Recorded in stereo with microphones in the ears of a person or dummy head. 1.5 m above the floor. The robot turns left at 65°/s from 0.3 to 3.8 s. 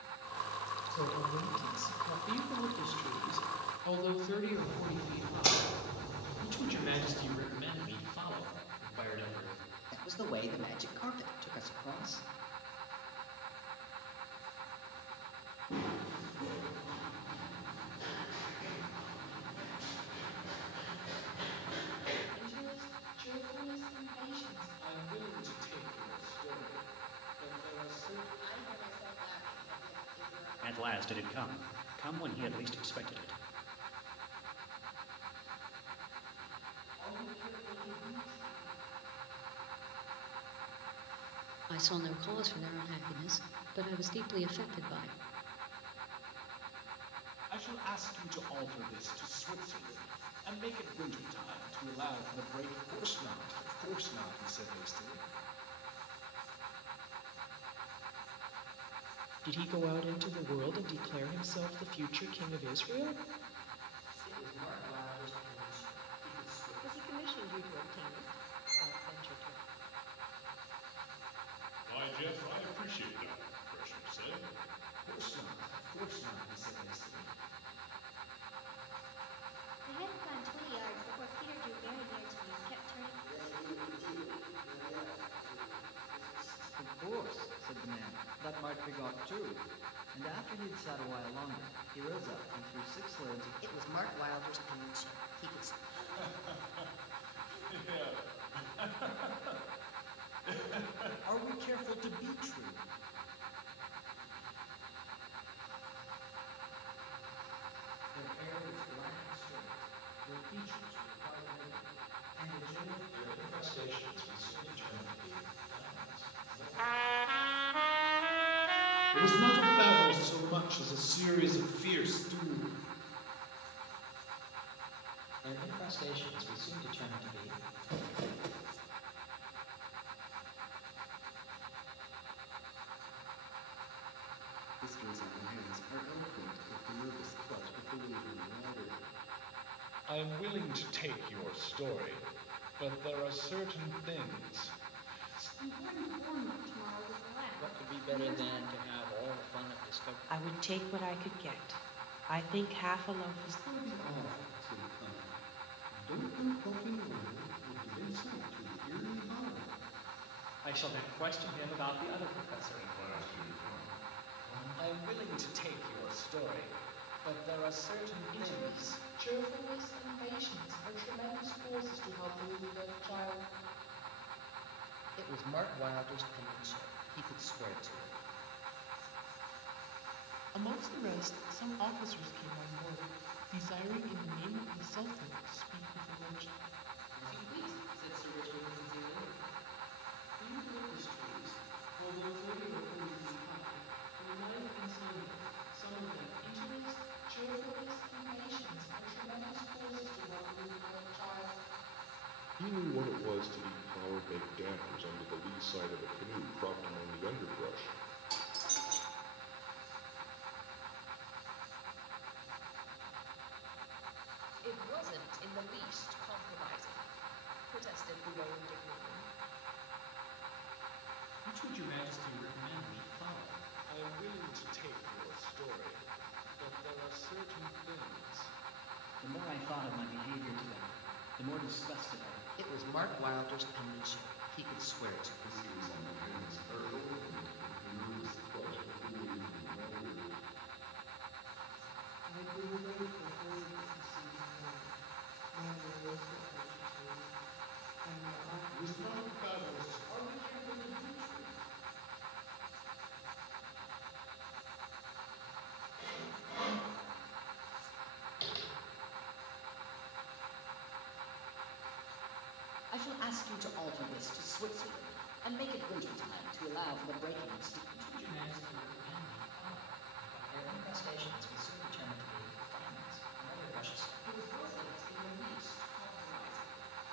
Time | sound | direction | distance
0.9 | a woman speaking | 130° left | 0.6 m
2.3 | a woman speaking | straight behind | 0.8 m
4.5 | a splash | 80° left | 3.5 m
6.4 | a man speaking | 75° left (ahead or behind) | 1.7 m
9.9 | a man speaking | 25° left (ahead or behind) | 0.9 m
15.7 | running footsteps | 45° left (ahead or behind) | 2.0 m
22.4 | a woman speaking | 35° left (ahead or behind) | 3.5 m
24.8 | a man speaking | 65° left (ahead or behind) | 2.5 m
28.4 | a woman speaking | 30° left (ahead or behind) | 1.4 m
30.6 | a man speaking | 10° left (ahead or behind) | 0.8 m
37.0 | a man speaking | 25° left (ahead or behind) | 3.5 m
41.7 | a woman speaking | 50° right (ahead or behind) | 0.5 m
47.5 | a man speaking | centre (ahead or behind) | 0.8 m
52.9 | a man speaking | 35° left (ahead or behind) | 0.8 m
59.5 | a woman speaking | 45° right (ahead or behind) | 0.6 m
64.2 | a woman speaking | 70° left (ahead or behind) | 3.5 m
66.8 | a woman speaking | 25° right (ahead or behind) | 0.6 m
68.7 | a violin | 75° left (ahead or behind) | 4 m
71.9 | a man speaking | 65° left (ahead or behind) | 1.3 m
75.0 | a man speaking | 85° left | 1.0 m
79.9 | a woman speaking | 15° left (ahead or behind) | 1.0 m
83.2 | a man speaking | 75° left (ahead or behind) | 4 m
86.8 | a man speaking | 5° left (ahead or behind) | 0.6 m
93.6 | a woman speaking | 85° left | 0.7 m
95.8 | laughter | 20° right (ahead or behind) | 1.1 m
101.3 | a man speaking | 65° left (ahead or behind) | 0.7 m
108.1 | a man speaking | 40° left (ahead or behind) | 1.2 m
113.1 | a man speaking | 45° left (ahead or behind) | 4 m
116.8 | a trumpet | centre (ahead or behind) | 0.7 m
119.1 | a man speaking | 55° left (ahead or behind) | 1.4 m
125.4 | a man speaking | 25° left (ahead or behind) | 1.2 m
127.8 | crumpling | 55° right (ahead or behind) | 0.7 m
134.8 | a man speaking | 60° left (ahead or behind) | 0.8 m
140.1 | a man speaking | 10° right (ahead or behind) | 0.9 m
145.6 | a woman speaking | 60° left (ahead or behind) | 1.3 m
147.6 | a man speaking | 35° right (ahead or behind) | 0.6 m
150.3 | a woman speaking | centre (ahead or behind) | 0.5 m
153.7 | a man speaking | 70° left (ahead or behind) | 1.8 m
160.6 | a man speaking | 25° left (ahead or behind) | 1.0 m
162.7 | a man speaking | 80° left | 3.5 m
164.8 | a man speaking | 55° right (ahead or behind) | 0.9 m
168.3 | a woman speaking | 15° left (ahead or behind) | 1.5 m
175.2 | a woman speaking | 40° right (ahead or behind) | 0.7 m
180.5 | a woman speaking | 85° right | 0.8 m
187.2 | a man speaking | 75° left (ahead or behind) | 3 m
190.4 | a woman speaking | 50° left (ahead or behind) | 2.5 m
196.4 | a woman speaking | 55° left (ahead or behind) | 4 m
202.6 | a man speaking | 25° right (ahead or behind) | 0.7 m
208.3 | a doorbell | 20° right (ahead or behind) | 0.6 m
214.6 | a woman speaking | 55° right (ahead or behind) | 0.6 m
221.4 | a man speaking | 65° left (ahead or behind) | 0.8 m
223.9 | a man speaking | 50° right (ahead or behind) | 0.7 m
229.2 | a man speaking | 10° left (ahead or behind) | 0.8 m
232.6 | a woman speaking | 65° left (ahead or behind) | 0.8 m
235.4 | a man speaking | 30° left (ahead or behind) | 2.5 m
242.3 | a woman speaking | 10° right (ahead or behind) | 1.0 m
248.7 | a man speaking | 50° left (ahead or behind) | 2.5 m
250.1 | a man speaking | 45° left (ahead or behind) | 4 m
256.0 | sawing | 30° left (ahead or behind) | 1.7 m
258.4 | tapping | 15° left (ahead or behind) | 1.7 m
262.9 | a man speaking | 20° left (ahead or behind) | 0.9 m
267.9 | a man speaking | 60° left (ahead or behind) | 3 m
270.5 | a man speaking | 80° left | 2.5 m
274.2 | a woman speaking | 45° left (ahead or behind) | 3 m